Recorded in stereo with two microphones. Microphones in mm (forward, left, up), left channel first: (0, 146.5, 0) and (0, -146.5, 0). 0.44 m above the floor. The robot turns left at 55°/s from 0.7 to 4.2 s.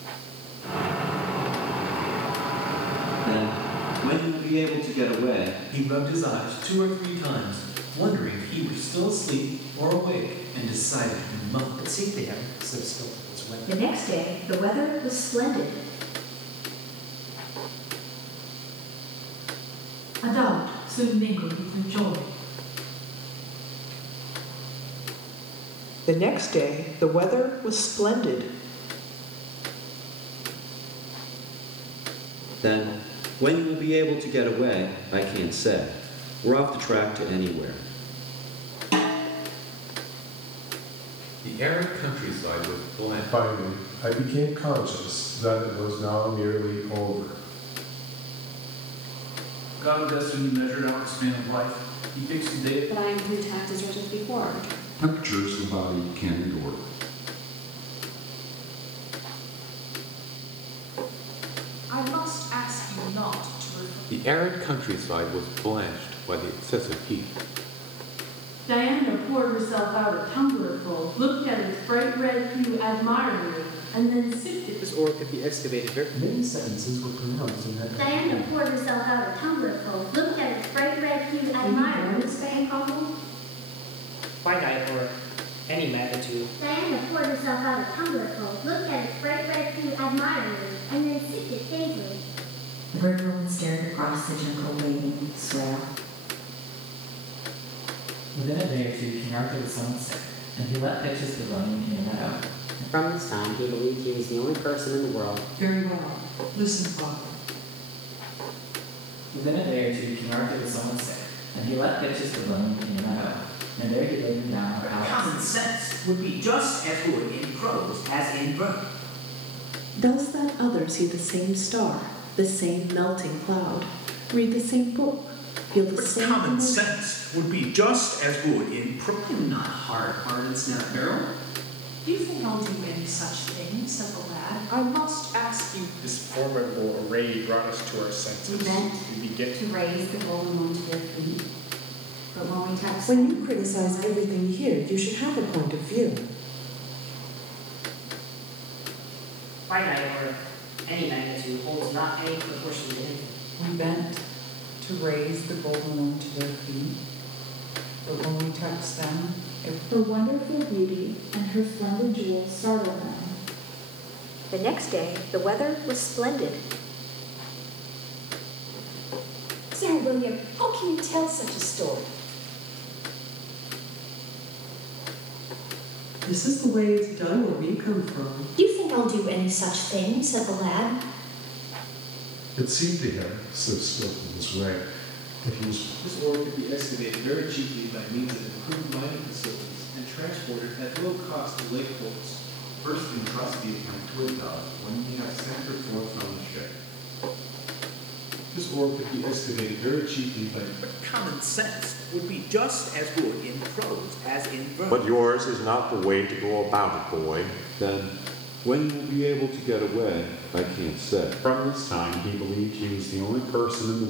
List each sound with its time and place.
3.2 s a man speaking: 30° right, 3 m; by 5.6 s 85° right, 3 m
5.7 s a man speaking: 60° right (ahead or behind), 2.5 m
11.8 s a man speaking: centre (ahead or behind), 2.5 m
13.7 s a woman speaking: 60° right (ahead or behind), 4 m
20.2 s a woman speaking: 60° right (ahead or behind), 4 m
26.1 s a woman speaking: 25° left (ahead or behind), 0.9 m
32.6 s a man speaking: 40° right (ahead or behind), 1.0 m
38.9 s a snare drum: 75° right (ahead or behind), 2.5 m
41.4 s a man speaking: 35° right (ahead or behind), 1.9 m
43.3 s a man speaking: 5° left (ahead or behind), 1.9 m
49.8 s a man speaking: 55° right (ahead or behind), 3 m
52.9 s a woman speaking: 20° left (ahead or behind), 1.2 m
55.0 s a man speaking: 10° right (ahead or behind), 3 m
61.9 s a woman speaking: 60° right (ahead or behind), 1.9 m
64.1 s a man speaking: 20° right (ahead or behind), 0.8 m
68.7 s a woman speaking: 60° right (ahead or behind), 3.5 m
74.8 s a man speaking: 5° right (ahead or behind), 0.8 m
76.1 s a man speaking: 10° right (ahead or behind), 1.7 m
78.0 s a woman speaking: 45° right (ahead or behind), 2.5 m
81.6 s a woman speaking: 60° right (ahead or behind), 2.5 m
84.5 s a man speaking: 25° left (ahead or behind), 1.3 m
86.6 s a woman speaking: 45° right (ahead or behind), 4 m
92.9 s a woman speaking: 70° right (ahead or behind), 3.5 m
98.3 s a man speaking: 25° right (ahead or behind), 3.5 m
102.9 s a man speaking: 10° left (ahead or behind), 0.9 m
105.6 s a woman speaking: 60° right (ahead or behind), 3 m
109.3 s a man speaking: 70° right (ahead or behind), 3 m
114.8 s a man speaking: 75° right (ahead or behind), 4 m
120.0 s a woman speaking: 35° right (ahead or behind), 1.2 m
126.0 s a man speaking: 50° right (ahead or behind), 1.3 m
129.2 s a man speaking: 30° right (ahead or behind), 3.5 m
132.1 s a woman speaking: 40° right (ahead or behind), 3 m
134.7 s a woman speaking: 30° right (ahead or behind), 1.3 m
136.0 s a man speaking: 45° right (ahead or behind), 1.4 m
138.5 s a woman speaking: 45° right (ahead or behind), 4 m
143.1 s a woman speaking: 30° right (ahead or behind), 1.6 m
149.7 s a man speaking: 50° right (ahead or behind), 4 m
153.6 s a woman speaking: 25° right (ahead or behind), 1.7 m
159.9 s a woman speaking: 35° right (ahead or behind), 1.5 m
164.5 s a woman speaking: 5° right (ahead or behind), 0.9 m
169.7 s a woman speaking: 20° right (ahead or behind), 1.6 m
176.3 s a woman speaking: 45° right (ahead or behind), 2.5 m
178.6 s a woman speaking: 20° right (ahead or behind), 1.6 m
182.6 s a man speaking: 40° right (ahead or behind), 3.5 m
186.0 s a man speaking: 75° right (ahead or behind), 3 m
192.8 s a man speaking: 20° right (ahead or behind), 3.5 m
198.5 s a man speaking: 20° right (ahead or behind), 2.5 m
200.8 s a man speaking: 30° right (ahead or behind), 0.9 m
204.9 s a man speaking: 15° right (ahead or behind), 1.1 m
207.8 s a man speaking: 15° right (ahead or behind), 0.8 m
211.4 s a man speaking: centre (ahead or behind), 1.3 m